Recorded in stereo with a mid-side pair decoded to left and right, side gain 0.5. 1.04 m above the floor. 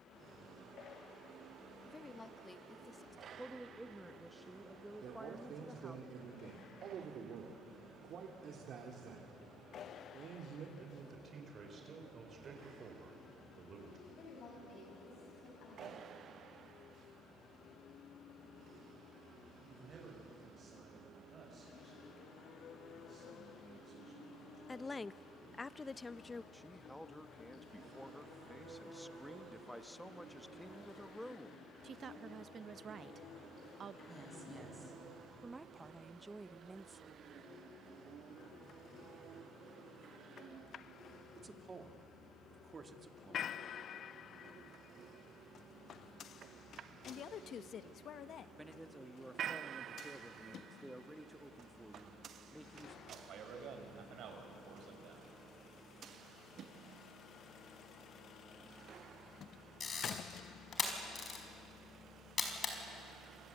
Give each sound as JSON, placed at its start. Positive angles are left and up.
{"t": 1.9, "sound": "a woman speaking", "azimuth_deg": 20, "distance_m": 2.0}
{"t": 3.3, "sound": "a woman speaking", "azimuth_deg": -10, "distance_m": 0.9}
{"t": 5.0, "sound": "a man speaking", "azimuth_deg": -60, "distance_m": 2.5}
{"t": 10.8, "sound": "a man speaking", "azimuth_deg": -45, "distance_m": 4.5}
{"t": 14.1, "sound": "a woman speaking", "azimuth_deg": 55, "distance_m": 5.5}
{"t": 19.6, "sound": "a man speaking", "azimuth_deg": -45, "distance_m": 6.5}
{"t": 24.7, "sound": "a woman speaking", "azimuth_deg": 20, "distance_m": 0.5}
{"t": 26.5, "sound": "a man speaking", "azimuth_deg": 0, "distance_m": 1.2}
{"t": 31.8, "sound": "a woman speaking", "azimuth_deg": -45, "distance_m": 0.8}
{"t": 34.1, "sound": "a woman speaking", "azimuth_deg": -15, "distance_m": 9.0}
{"t": 35.4, "sound": "a woman speaking", "azimuth_deg": -20, "distance_m": 0.6}
{"t": 41.4, "sound": "a man speaking", "azimuth_deg": -30, "distance_m": 2.5}
{"t": 47.0, "sound": "a woman speaking", "azimuth_deg": 55, "distance_m": 1.2}
{"t": 48.6, "sound": "a man speaking", "azimuth_deg": -10, "distance_m": 1.4}
{"t": 53.1, "sound": "a man speaking", "azimuth_deg": -65, "distance_m": 6.0}
{"t": 59.8, "sound": "a camera shutter", "azimuth_deg": 40, "distance_m": 5.0}